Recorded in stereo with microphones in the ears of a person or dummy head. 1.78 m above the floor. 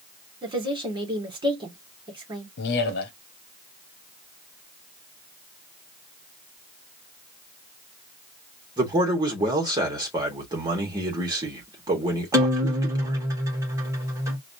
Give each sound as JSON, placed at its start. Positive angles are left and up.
{"t": 0.4, "sound": "a woman speaking", "side_deg": -25, "distance_m": 2.0}
{"t": 2.6, "sound": "a man speaking", "side_deg": 65, "distance_m": 1.3}
{"t": 8.8, "sound": "a man speaking", "side_deg": -20, "distance_m": 2.5}
{"t": 12.3, "sound": "a guitar", "side_deg": -15, "distance_m": 2.0}